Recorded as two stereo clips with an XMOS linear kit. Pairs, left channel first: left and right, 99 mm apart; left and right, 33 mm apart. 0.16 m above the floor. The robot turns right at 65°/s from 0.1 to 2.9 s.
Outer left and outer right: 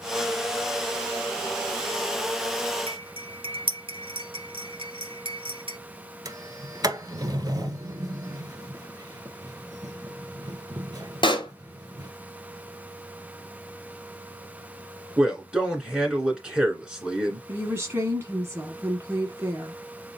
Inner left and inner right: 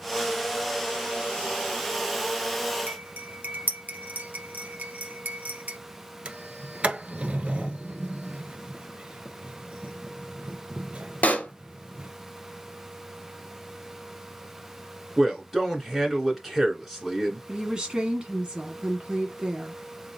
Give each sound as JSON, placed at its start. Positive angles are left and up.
{"t": 2.9, "sound": "cutlery clinking", "side_deg": -65, "distance_m": 1.6}
{"t": 6.2, "sound": "a sliding door", "side_deg": -40, "distance_m": 0.9}
{"t": 11.2, "sound": "a pop", "side_deg": 60, "distance_m": 1.3}
{"t": 15.2, "sound": "a man speaking", "side_deg": -10, "distance_m": 1.9}
{"t": 17.5, "sound": "a woman speaking", "side_deg": -25, "distance_m": 1.3}